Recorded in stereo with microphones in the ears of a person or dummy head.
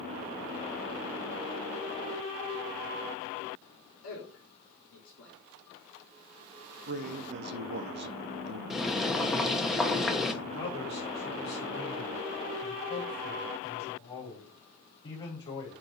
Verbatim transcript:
Oh, he explained. Brave as he was, others chose to be and hopeful as of old, even joyous.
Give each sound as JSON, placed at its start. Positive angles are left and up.
{"t": 4.0, "sound": "a man speaking", "side_deg": 75, "distance_m": 4.5}
{"t": 6.9, "sound": "a man speaking", "side_deg": -55, "distance_m": 0.9}
{"t": 8.7, "sound": "boiling", "side_deg": 5, "distance_m": 1.1}
{"t": 10.4, "sound": "a man speaking", "side_deg": 25, "distance_m": 4.5}